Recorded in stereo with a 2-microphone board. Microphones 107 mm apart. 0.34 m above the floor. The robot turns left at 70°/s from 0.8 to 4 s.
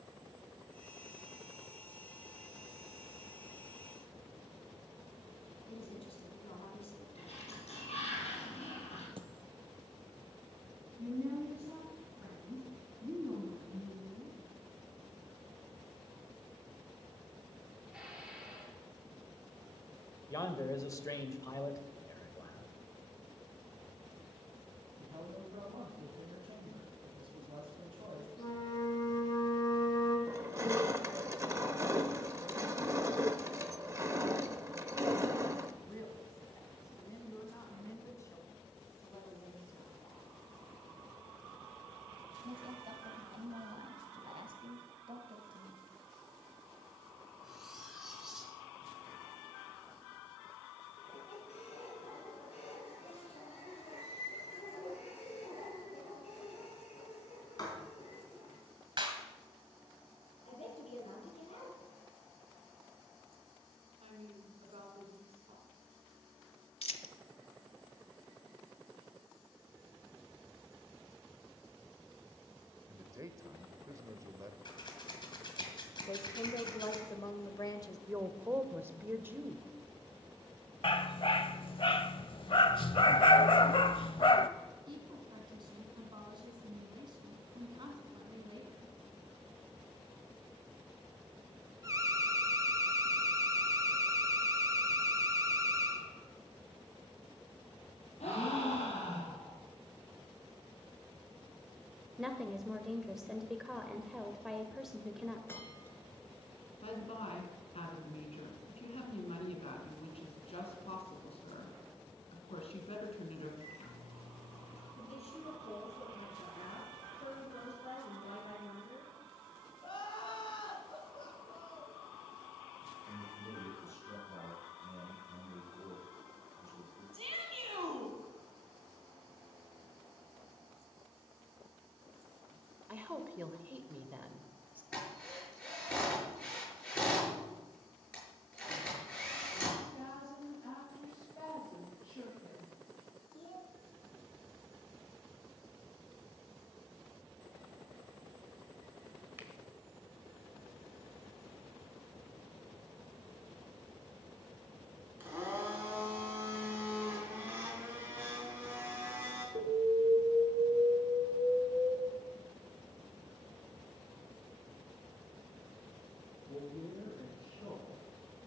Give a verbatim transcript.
Yonder is a strange pilot, Eric laughed. How we know about us within the chamber? This was less than choice. Really? And you're not men with children. So let alone you think that would become my last? Did I ask you? Don't give it to me. Daytime, prisoners are left. They kindled lights among the branches. The old cold must be a Jew. Equal partition abolishes simulation and consequently labor. Nothing is more dangerous than to be caught and held by a person who cannot. By the by, added the Major, if you have any money about you, which is just possible, sir, of course you'd better turn it over. Did they shoot a hole so ants are out? Curry rosebud and die by hunger? And the Canadian was struck out and on May fourth. Damn you! I hope he'll hate me then. Spasm after spasm shook him. Here. Bouvier and Shaw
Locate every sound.
5.7 s a woman speaking: 65° left (ahead or behind), 3.5 m
7.2 s a sliding door: 75° left (ahead or behind), 6.5 m
9.2 s a dropped coin: 60° right (ahead or behind), 0.9 m
11.0 s a woman speaking: 15° right (ahead or behind), 4 m
17.9 s dishes clattering: 5° right (ahead or behind), 4 m
20.3 s a man speaking: 35° left (ahead or behind), 1.3 m
25.0 s a man speaking: 50° right (ahead or behind), 2.5 m
28.4 s a flute: 40° left (ahead or behind), 2.5 m
30.3 s crushing: 25° right (ahead or behind), 0.9 m
35.8 s a woman speaking: 30° left (ahead or behind), 2.5 m
42.4 s a woman speaking: 55° right (ahead or behind), 2.5 m
47.4 s cutlery clinking: 5° right (ahead or behind), 3 m
51.0 s a squeak: 80° left, 4.5 m
57.6 s writing: 40° left (ahead or behind), 4 m
59.0 s a clap: 50° right (ahead or behind), 2 m
60.5 s a woman speaking: 70° left (ahead or behind), 5.5 m
64.0 s a woman speaking: 75° right (ahead or behind), 4 m
66.8 s a dropped coin: 75° left (ahead or behind), 1.0 m
72.9 s a man speaking: 30° right (ahead or behind), 0.9 m
74.7 s scissors: 50° left (ahead or behind), 2.5 m
76.1 s a woman speaking: 35° left (ahead or behind), 1.1 m
78.1 s a woman speaking: 20° right (ahead or behind), 0.9 m
80.8 s a dog barking: 55° left (ahead or behind), 0.6 m
84.9 s a woman speaking: 45° right (ahead or behind), 3.5 m
91.8 s an alarm: 30° right (ahead or behind), 1.6 m
98.2 s a gasp: 75° left (ahead or behind), 5 m
102.2 s a woman speaking: 5° right (ahead or behind), 1.0 m
105.5 s a bell: 20° left (ahead or behind), 2.5 m
106.8 s a woman speaking: 70° left (ahead or behind), 3.5 m
113.6 s a microwave: 85° left, 5 m
115.0 s a woman speaking: 75° left (ahead or behind), 5 m
119.8 s crying: 55° left (ahead or behind), 3 m
123.1 s a man speaking: 25° left (ahead or behind), 4 m
127.1 s a shout: 70° right (ahead or behind), 3 m
132.9 s a woman speaking: 15° right (ahead or behind), 1.2 m
134.9 s a drill: 10° left (ahead or behind), 7 m
139.8 s a woman speaking: 30° left (ahead or behind), 7 m
143.3 s a child speaking: 60° left (ahead or behind), 2 m
149.4 s a finger snap: 20° right (ahead or behind), 1.5 m
155.2 s a blender: 20° right (ahead or behind), 3 m
159.6 s an alarm: 70° right (ahead or behind), 2.5 m
166.4 s a man speaking: 45° left (ahead or behind), 7 m